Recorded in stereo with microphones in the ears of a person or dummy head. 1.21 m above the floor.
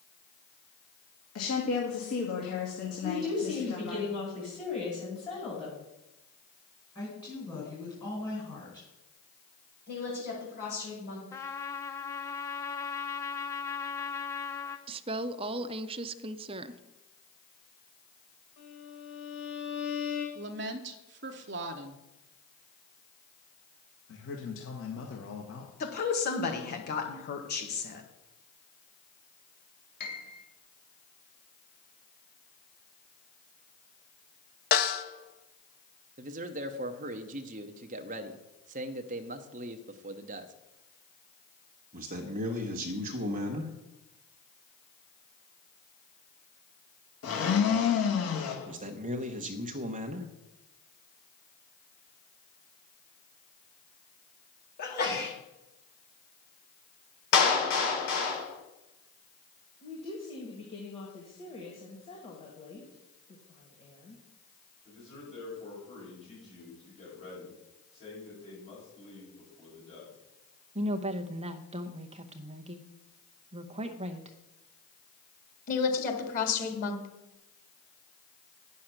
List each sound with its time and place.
1.4 s a woman speaking: 80° left, 2 m
3.0 s a woman speaking: 35° left (ahead or behind), 5.5 m
7.0 s a woman speaking: 20° left (ahead or behind), 5.5 m
9.9 s a woman speaking: 50° left (ahead or behind), 6 m
11.3 s a trumpet: 20° left (ahead or behind), 0.8 m
14.9 s a woman speaking: 30° right (ahead or behind), 0.5 m
18.6 s a violin: 75° left (ahead or behind), 2.5 m
20.4 s a woman speaking: 55° right (ahead or behind), 0.7 m
24.1 s a man speaking: 65° left (ahead or behind), 1.3 m
25.8 s a woman speaking: 50° left (ahead or behind), 1.6 m
30.0 s a piano: 50° left (ahead or behind), 2.5 m
34.7 s a snare drum: 45° left (ahead or behind), 0.9 m
36.2 s a man speaking: 40° right (ahead or behind), 0.6 m
41.9 s a man speaking: 40° right (ahead or behind), 1.4 m
47.2 s a blender: 75° left (ahead or behind), 1.9 m
48.6 s a man speaking: 40° right (ahead or behind), 0.8 m
54.8 s a sneeze: 50° left (ahead or behind), 2 m
57.3 s a clap: 75° left (ahead or behind), 3 m
59.8 s a woman speaking: 30° left (ahead or behind), 1.7 m
64.8 s a man speaking: 35° left (ahead or behind), 5.5 m
70.8 s a woman speaking: 30° right (ahead or behind), 0.7 m
75.7 s a woman speaking: 45° left (ahead or behind), 1.8 m